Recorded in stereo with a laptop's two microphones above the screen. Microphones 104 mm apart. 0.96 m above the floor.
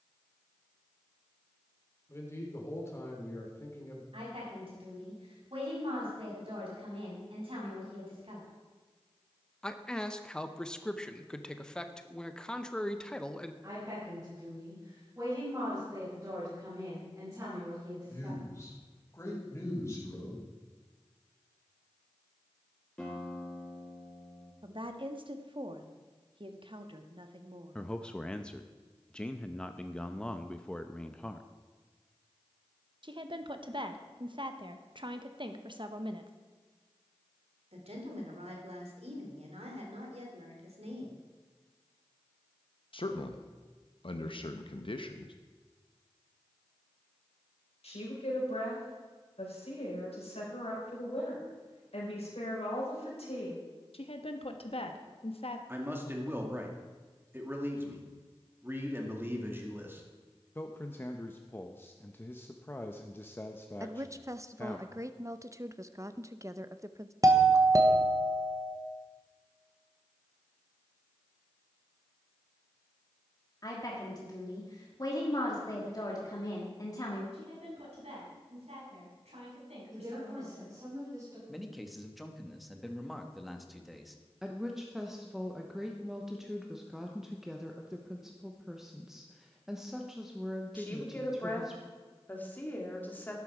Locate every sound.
2.1 s a man speaking: 25° left (ahead or behind), 3.5 m
4.1 s a woman speaking: 60° right (ahead or behind), 5.5 m
9.6 s a man speaking: 5° left (ahead or behind), 0.7 m
13.6 s a woman speaking: 35° right (ahead or behind), 6 m
18.1 s a man speaking: 25° left (ahead or behind), 5 m
23.0 s a guitar: 10° left (ahead or behind), 6 m
24.6 s a woman speaking: 55° right (ahead or behind), 1.2 m
27.8 s a man speaking: 10° left (ahead or behind), 0.7 m
33.0 s a woman speaking: 50° right (ahead or behind), 0.9 m
37.7 s a woman speaking: 80° right, 2.5 m
42.9 s a man speaking: 55° left (ahead or behind), 0.7 m
47.8 s a woman speaking: 80° left, 4.5 m
53.9 s a woman speaking: 65° left (ahead or behind), 1.2 m
55.7 s a man speaking: 20° right (ahead or behind), 2.5 m
60.5 s a man speaking: 20° left (ahead or behind), 0.6 m
63.8 s a woman speaking: 30° right (ahead or behind), 0.7 m
67.2 s a doorbell: 30° right (ahead or behind), 1.2 m
73.6 s a woman speaking: 35° left (ahead or behind), 1.7 m
77.3 s a woman speaking: 80° right, 6.5 m
79.9 s a woman speaking: 35° right (ahead or behind), 7 m
81.5 s a man speaking: centre (ahead or behind), 1.5 m
84.4 s a woman speaking: 5° right (ahead or behind), 0.9 m
90.8 s a woman speaking: 15° left (ahead or behind), 1.9 m